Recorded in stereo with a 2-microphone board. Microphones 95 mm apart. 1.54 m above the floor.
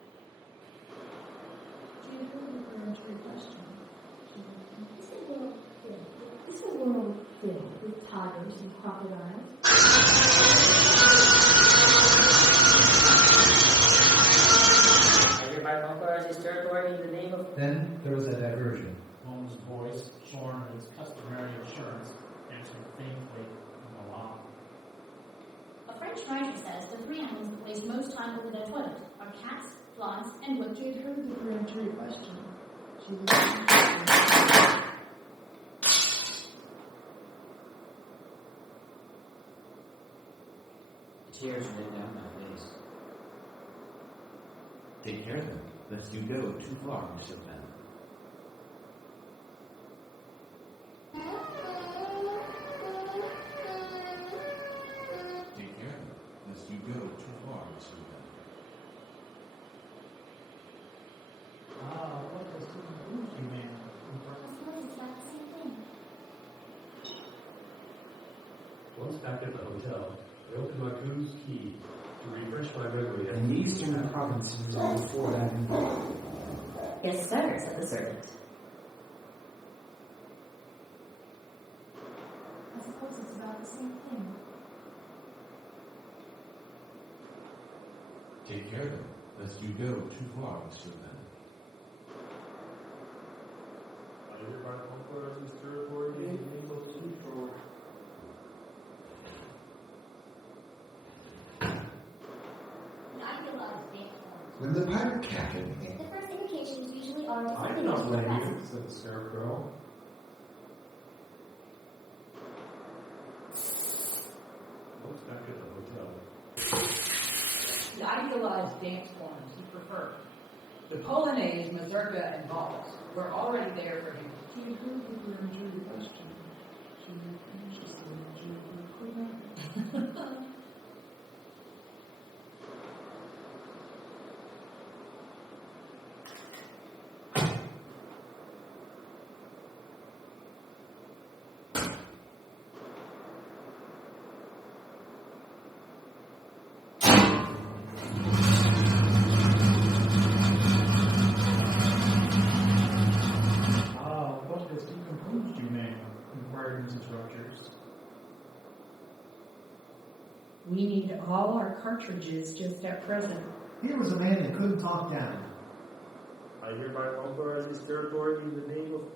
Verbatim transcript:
다 열심히 과거라요. Then there was a diversion. Woman's voice, shorn of its customary assurance, answered faintly in the law. A French writer says the three animals that waste most time over their toilet are cats, flies, and what you had heard the peremptory question. She was tears ran down my face. Take care of them, lest you go too far, Mister Van. Take care of them, lest you go too far, Mister Van. Ah, what does the conclusion mean? I thought it's about the same thing. Once back at the hotel, I opened my booze key to refresh my memory. In the eastern province of Fort Avenue. Yes, sir, said the servant. I suppose it's about the same thing. Take care of them, lest you go too far, Mister Van. Everybody conquers this territory is able to control. When the pirate captain came. The first indications usually are to I cannot blame you, said the Scarecrow. Looks back at the hotel. The idealized dance forms he preferred. The Polonaise, mazurka, and valse were already there for him. He had heard the peremptory question. She anxiously enjoyed the We need all our cartridges just at present. Here was a man that couldn't talk down. I hereby authorize this territory in the name of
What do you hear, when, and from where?
2.0 s a woman speaking: 75° right (ahead or behind), 1.4 m; by 4.9 s 40° right (ahead or behind), 1.4 m
5.0 s a woman speaking: 70° right (ahead or behind), 1.1 m
6.5 s a woman speaking: 60° right (ahead or behind), 1.2 m
9.6 s a scream: 40° right (ahead or behind), 1.3 m
15.4 s a man speaking: 5° right (ahead or behind), 0.7 m
17.6 s a man speaking: 75° right (ahead or behind), 1.6 m
19.2 s a man speaking: 5° left (ahead or behind), 0.9 m
25.9 s a woman speaking: 80° right, 1.3 m
30.8 s a woman speaking: 60° right (ahead or behind), 0.8 m
33.3 s a clap: 5° left (ahead or behind), 1.2 m
35.8 s breaking glass: 15° left (ahead or behind), 0.7 m
41.3 s a man speaking: 60° left (ahead or behind), 0.6 m
45.0 s a man speaking: 15° left (ahead or behind), 0.5 m
51.1 s a squeak: 50° left (ahead or behind), 0.5 m
55.5 s a man speaking: 75° right (ahead or behind), 1.8 m
61.8 s a man speaking: 60° right (ahead or behind), 1.5 m
64.4 s a woman speaking: 50° right (ahead or behind), 1.3 m
67.0 s a cowbell: 40° right (ahead or behind), 1.6 m
69.0 s a man speaking: 50° right (ahead or behind), 1.3 m
73.3 s a man speaking: 20° right (ahead or behind), 0.7 m
74.7 s a cat meowing: 50° left (ahead or behind), 1.2 m
77.0 s a woman speaking: 25° left (ahead or behind), 0.8 m
82.7 s a woman speaking: 35° right (ahead or behind), 1.6 m
88.5 s a man speaking: 60° right (ahead or behind), 1.5 m
94.3 s a man speaking: 70° right (ahead or behind), 1.4 m
96.1 s a drawer: 15° right (ahead or behind), 1.5 m
103.1 s a woman speaking: 65° right (ahead or behind), 1.1 m
104.6 s a man speaking: 25° left (ahead or behind), 0.7 m
106.0 s a woman speaking: 45° right (ahead or behind), 0.9 m
107.5 s a man speaking: 25° right (ahead or behind), 1.2 m
113.5 s a hiss: 50° right (ahead or behind), 1.7 m
115.0 s a man speaking: 10° right (ahead or behind), 1.0 m
116.6 s frying: 20° right (ahead or behind), 0.5 m
117.9 s a woman speaking: 70° right (ahead or behind), 1.0 m
124.5 s a woman speaking: 65° right (ahead or behind), 0.8 m
129.6 s a giggle: 70° right (ahead or behind), 0.5 m
136.2 s a rattle: 20° right (ahead or behind), 0.7 m
141.7 s a door slam: 55° right (ahead or behind), 1.2 m
147.0 s a rattle: 50° right (ahead or behind), 1.9 m
153.9 s a man speaking: 25° right (ahead or behind), 1.2 m
160.7 s a woman speaking: 85° right, 0.6 m
163.8 s a man speaking: 40° right (ahead or behind), 1.7 m
166.6 s a man speaking: 35° right (ahead or behind), 0.5 m